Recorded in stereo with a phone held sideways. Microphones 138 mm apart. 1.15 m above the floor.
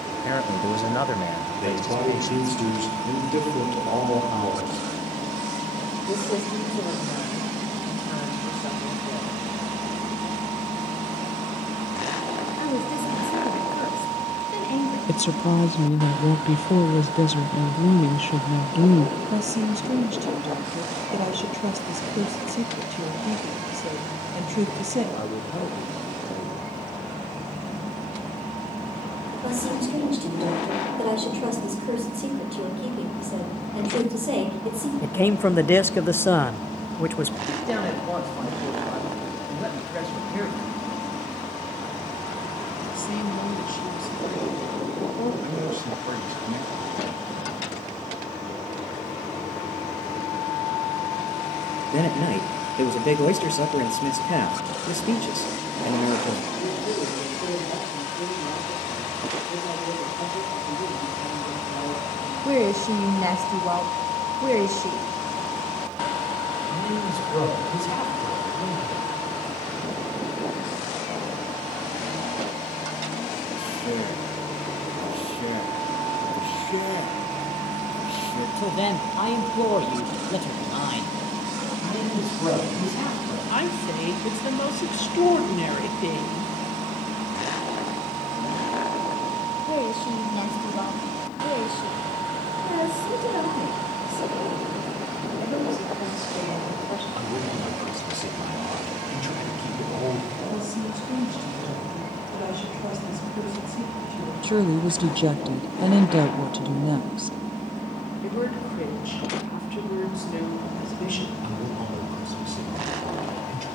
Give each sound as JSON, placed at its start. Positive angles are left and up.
{"t": 0.1, "sound": "a man speaking", "side_deg": 30, "distance_m": 0.6}
{"t": 1.6, "sound": "a man speaking", "side_deg": -75, "distance_m": 3.5}
{"t": 6.1, "sound": "a woman speaking", "side_deg": 35, "distance_m": 4.5}
{"t": 12.6, "sound": "a woman speaking", "side_deg": 75, "distance_m": 1.9}
{"t": 15.1, "sound": "a woman speaking", "side_deg": 55, "distance_m": 0.6}
{"t": 19.2, "sound": "a woman speaking", "side_deg": -55, "distance_m": 1.4}
{"t": 25.1, "sound": "a man speaking", "side_deg": 50, "distance_m": 1.2}
{"t": 29.3, "sound": "a woman speaking", "side_deg": -45, "distance_m": 3.5}
{"t": 35.0, "sound": "a man speaking", "side_deg": 15, "distance_m": 0.5}
{"t": 37.5, "sound": "a man speaking", "side_deg": 0, "distance_m": 2.0}
{"t": 42.9, "sound": "a woman speaking", "side_deg": 90, "distance_m": 1.4}
{"t": 45.4, "sound": "a man speaking", "side_deg": -80, "distance_m": 1.2}
{"t": 51.9, "sound": "a man speaking", "side_deg": 65, "distance_m": 1.0}
{"t": 56.6, "sound": "a man speaking", "side_deg": 85, "distance_m": 3.5}
{"t": 62.5, "sound": "a woman speaking", "side_deg": -20, "distance_m": 1.3}
{"t": 66.7, "sound": "a man speaking", "side_deg": 40, "distance_m": 5.5}
{"t": 73.6, "sound": "a man speaking", "side_deg": 45, "distance_m": 1.1}
{"t": 78.6, "sound": "a man speaking", "side_deg": 50, "distance_m": 1.0}
{"t": 81.8, "sound": "a man speaking", "side_deg": 30, "distance_m": 9.5}
{"t": 83.5, "sound": "a woman speaking", "side_deg": 60, "distance_m": 1.2}
{"t": 89.7, "sound": "a woman speaking", "side_deg": 35, "distance_m": 1.6}
{"t": 92.6, "sound": "a woman speaking", "side_deg": -65, "distance_m": 2.5}
{"t": 95.4, "sound": "a woman speaking", "side_deg": 65, "distance_m": 7.5}
{"t": 97.2, "sound": "a man speaking", "side_deg": -65, "distance_m": 3.0}
{"t": 100.4, "sound": "a woman speaking", "side_deg": -80, "distance_m": 7.0}
{"t": 104.4, "sound": "a woman speaking", "side_deg": -35, "distance_m": 0.5}
{"t": 108.2, "sound": "a woman speaking", "side_deg": 85, "distance_m": 4.0}
{"t": 111.4, "sound": "a man speaking", "side_deg": -65, "distance_m": 4.5}